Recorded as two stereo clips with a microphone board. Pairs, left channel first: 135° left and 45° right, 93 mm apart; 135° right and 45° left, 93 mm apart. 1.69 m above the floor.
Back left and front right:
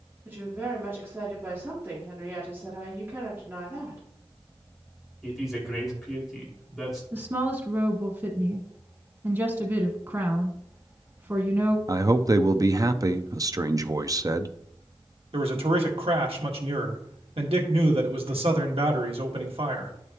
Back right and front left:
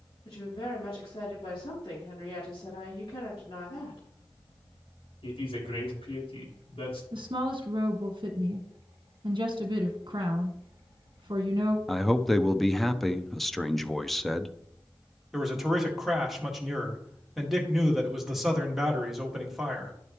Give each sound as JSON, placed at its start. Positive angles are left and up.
{"t": 0.2, "sound": "a woman speaking", "azimuth_deg": -110, "distance_m": 3.0}
{"t": 5.2, "sound": "a woman speaking", "azimuth_deg": -135, "distance_m": 5.5}
{"t": 7.1, "sound": "a woman speaking", "azimuth_deg": 10, "distance_m": 1.1}
{"t": 11.9, "sound": "a man speaking", "azimuth_deg": -45, "distance_m": 0.6}
{"t": 15.3, "sound": "a man speaking", "azimuth_deg": -40, "distance_m": 1.8}